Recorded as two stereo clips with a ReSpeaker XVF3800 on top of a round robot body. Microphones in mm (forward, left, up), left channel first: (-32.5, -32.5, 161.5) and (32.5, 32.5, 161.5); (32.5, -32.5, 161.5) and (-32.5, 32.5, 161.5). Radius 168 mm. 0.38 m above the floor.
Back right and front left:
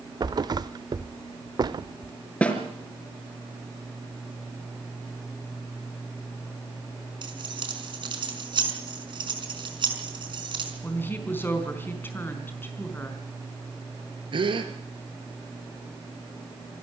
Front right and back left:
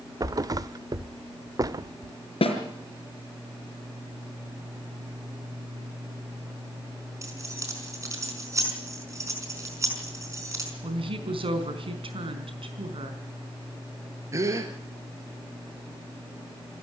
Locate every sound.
0.2 s a thud: 85° left, 0.8 m
2.4 s a snare drum: 60° right, 4.5 m
7.2 s keys jangling: 80° left, 5 m
10.8 s a woman speaking: 155° left, 4 m
14.3 s a gasp: 75° left, 2.5 m